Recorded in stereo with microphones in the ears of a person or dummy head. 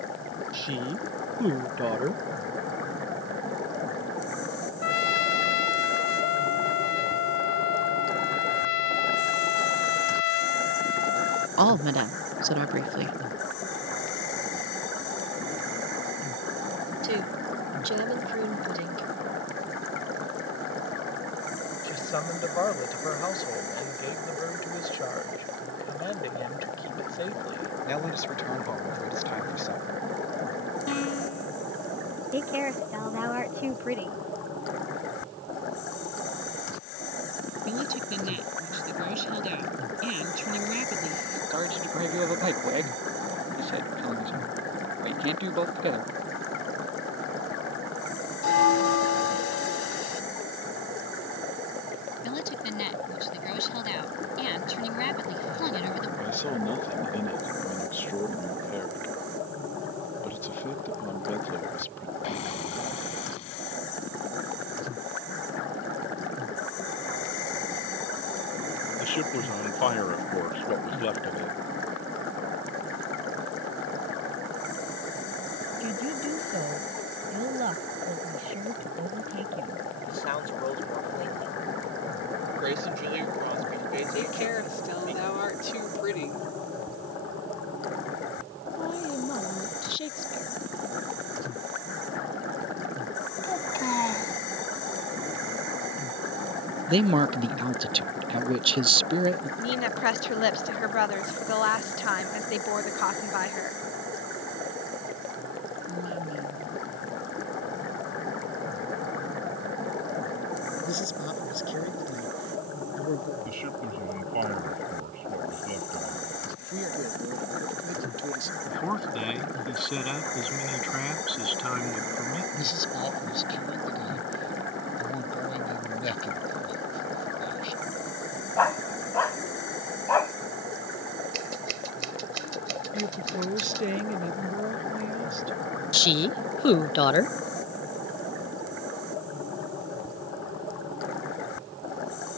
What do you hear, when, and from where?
0.5 s a woman speaking: 30° right (ahead or behind)
4.8 s a trumpet: 70° left (ahead or behind)
11.6 s a woman speaking: 80° right
17.0 s a woman speaking: 80° right
21.8 s a man speaking: 20° left (ahead or behind)
27.9 s a man speaking: 15° left (ahead or behind)
30.9 s a piano: 85° left
32.3 s a woman speaking: 10° right (ahead or behind)
37.7 s a woman speaking: 50° right (ahead or behind)
41.5 s a man speaking: 30° right (ahead or behind)
48.4 s a bell: 75° left (ahead or behind)
52.2 s a woman speaking: 50° left (ahead or behind)
56.2 s a man speaking: 10° left (ahead or behind)
62.2 s an explosion: 35° left (ahead or behind)
69.0 s a man speaking: 45° left (ahead or behind)
75.8 s a woman speaking: 40° right (ahead or behind)
80.1 s a man speaking: 45° left (ahead or behind)
82.6 s a woman speaking: 60° right (ahead or behind)
84.1 s a woman speaking: 75° left (ahead or behind)
88.8 s a woman speaking: 25° left (ahead or behind)
93.4 s a child speaking: 15° left (ahead or behind)
96.9 s a man speaking: 30° right (ahead or behind)
99.6 s a woman speaking: 65° left (ahead or behind)
105.9 s a woman speaking: 70° right (ahead or behind)
110.8 s a man speaking: 85° left
113.4 s a man speaking: 45° right (ahead or behind)
116.6 s a man speaking: 70° right (ahead or behind)
118.7 s a man speaking: centre (ahead or behind)
122.5 s a man speaking: 25° left (ahead or behind)
128.6 s a dog barking: 15° left (ahead or behind)
131.3 s scissors: 60° right (ahead or behind)
132.9 s a woman speaking: 45° right (ahead or behind)
135.9 s a woman speaking: 25° left (ahead or behind)